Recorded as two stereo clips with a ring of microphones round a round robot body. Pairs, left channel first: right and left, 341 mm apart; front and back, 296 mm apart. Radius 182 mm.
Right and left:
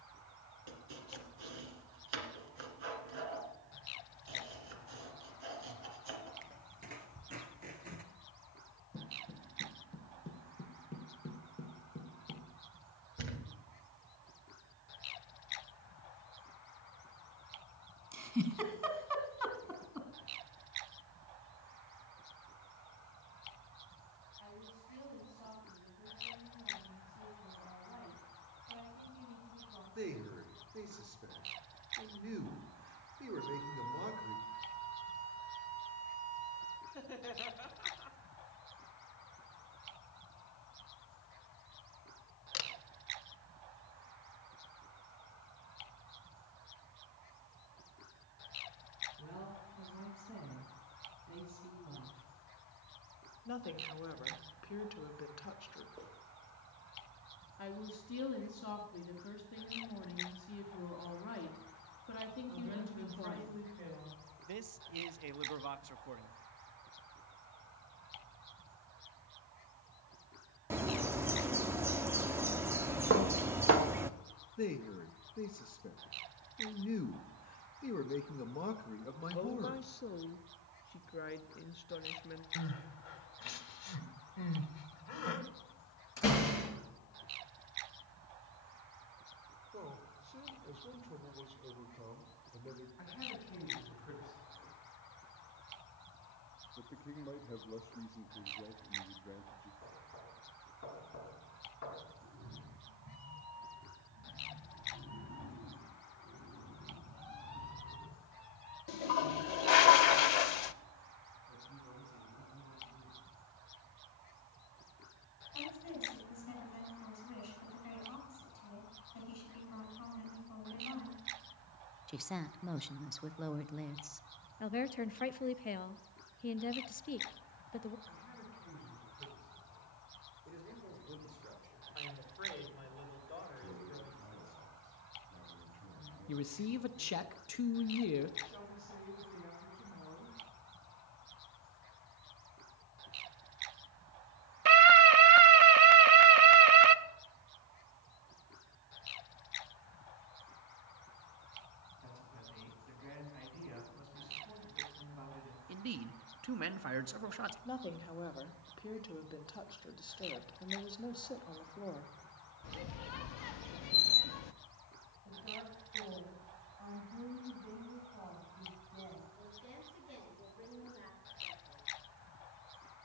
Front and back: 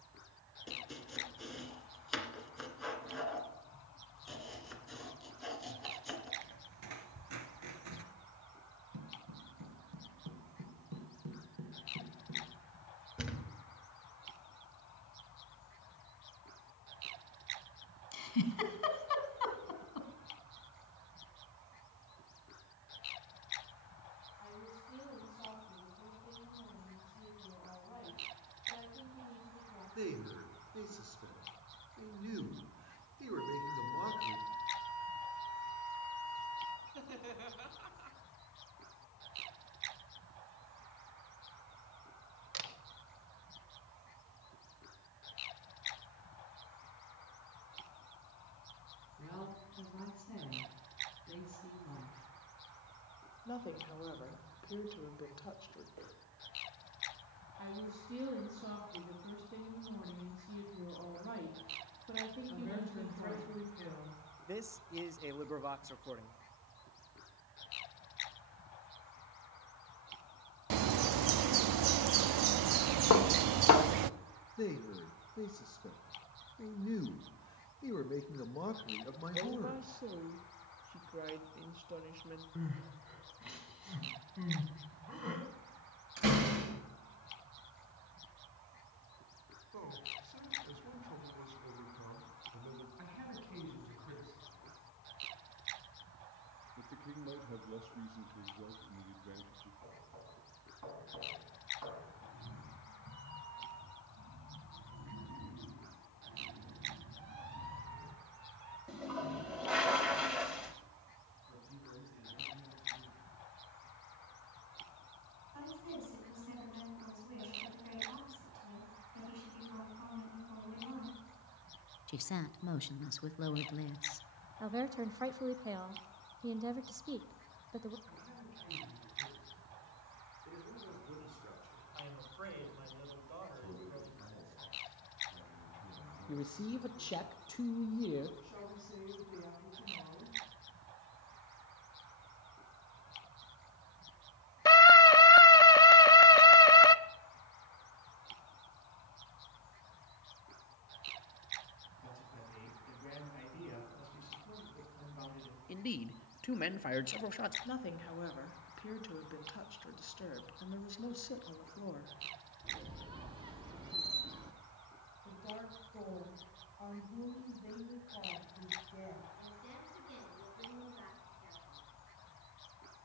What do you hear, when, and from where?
0.7 s chopping: 90° left, 2.5 m
6.4 s a squeak: 160° left, 1.5 m
8.9 s footsteps: 170° right, 1.1 m; by 12.5 s 165° right, 4.5 m
13.2 s a thud: 95° left, 2 m
18.1 s a giggle: 5° left, 2 m
24.4 s a woman speaking: 80° left, 4.5 m
29.9 s a man speaking: 150° left, 2 m
33.4 s a flute: 95° left, 7 m
36.9 s laughter: 175° right, 2 m
42.5 s a camera shutter: 140° right, 0.7 m
49.2 s a woman speaking: 85° left, 9 m
53.5 s a woman speaking: 70° right, 1.3 m
56.0 s footsteps: 165° right, 3.5 m
57.6 s a woman speaking: 130° right, 1.9 m
62.5 s a woman speaking: 60° left, 8 m
64.5 s a man speaking: 100° left, 0.7 m
70.7 s a bird: 175° left, 0.5 m
73.1 s dishes clattering: 35° left, 1.4 m
74.6 s a man speaking: 60° right, 1.0 m
79.3 s a woman speaking: 135° right, 0.8 m
82.5 s crying: 90° right, 1.3 m
86.2 s a door slam: 170° right, 8 m
89.7 s a man speaking: 160° left, 2.0 m
93.0 s a man speaking: 170° right, 7 m
96.8 s a man speaking: 165° right, 0.9 m
99.8 s knocking: 150° right, 7 m
102.2 s a cat meowing: 165° left, 6.5 m
108.9 s a toilet flushing: 90° right, 0.7 m
111.5 s a man speaking: 170° left, 7.5 m
115.5 s a woman speaking: 135° right, 6 m
122.1 s a woman speaking: straight ahead, 0.6 m
124.6 s a woman speaking: 120° right, 0.6 m
128.1 s a man speaking: 175° right, 8.5 m
130.4 s a man speaking: 150° left, 3 m
131.9 s a woman speaking: 140° right, 3.5 m
133.6 s a man speaking: 160° left, 5 m
136.3 s a man speaking: 70° right, 0.7 m
138.4 s a woman speaking: 105° left, 6.5 m
144.7 s a scream: 75° left, 0.9 m
152.0 s a man speaking: 65° left, 6 m
155.7 s a man speaking: 60° left, 0.8 m
157.7 s a woman speaking: 20° right, 1.2 m
162.6 s a squeak: 105° right, 0.6 m
165.2 s a woman speaking: 70° left, 4.5 m
169.3 s a woman speaking: 160° left, 8.5 m